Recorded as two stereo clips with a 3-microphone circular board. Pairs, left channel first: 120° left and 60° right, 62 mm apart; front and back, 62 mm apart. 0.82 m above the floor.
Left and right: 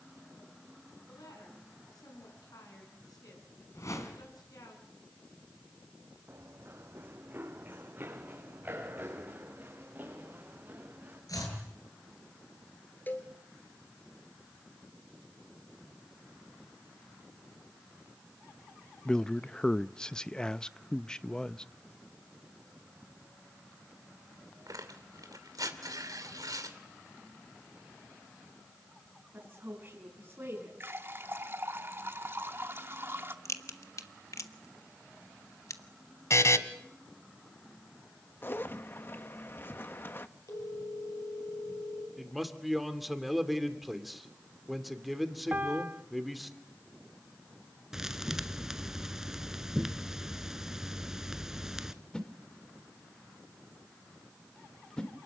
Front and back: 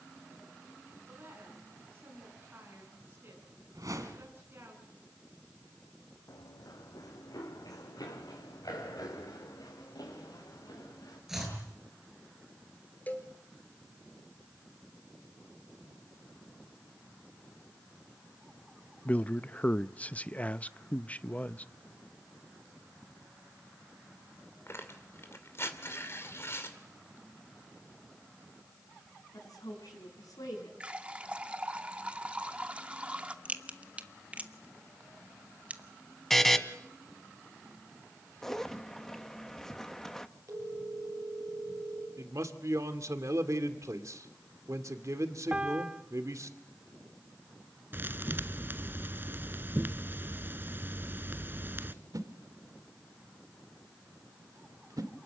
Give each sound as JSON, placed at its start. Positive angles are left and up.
{"t": 1.1, "sound": "a woman speaking", "azimuth_deg": 125, "distance_m": 9.0}
{"t": 3.7, "sound": "a whoosh", "azimuth_deg": 155, "distance_m": 3.0}
{"t": 6.3, "sound": "running footsteps", "azimuth_deg": -10, "distance_m": 3.0}
{"t": 11.3, "sound": "chopping", "azimuth_deg": 95, "distance_m": 7.5}
{"t": 13.1, "sound": "a cowbell", "azimuth_deg": 60, "distance_m": 2.5}
{"t": 19.1, "sound": "a man speaking", "azimuth_deg": 50, "distance_m": 0.5}
{"t": 24.7, "sound": "tearing paper", "azimuth_deg": -45, "distance_m": 2.5}
{"t": 29.3, "sound": "a woman speaking", "azimuth_deg": 5, "distance_m": 6.0}
{"t": 30.8, "sound": "a running tap", "azimuth_deg": -110, "distance_m": 1.3}
{"t": 33.5, "sound": "a crack", "azimuth_deg": 115, "distance_m": 1.4}
{"t": 36.3, "sound": "a buzzer", "azimuth_deg": 85, "distance_m": 1.3}
{"t": 38.4, "sound": "a zipper", "azimuth_deg": 80, "distance_m": 1.1}
{"t": 40.5, "sound": "a phone ringing", "azimuth_deg": 145, "distance_m": 9.5}
{"t": 42.2, "sound": "a man speaking", "azimuth_deg": -150, "distance_m": 2.0}
{"t": 45.5, "sound": "a piano", "azimuth_deg": -115, "distance_m": 1.2}
{"t": 47.9, "sound": "a thud", "azimuth_deg": -140, "distance_m": 1.0}
{"t": 52.1, "sound": "a whoosh", "azimuth_deg": -165, "distance_m": 1.8}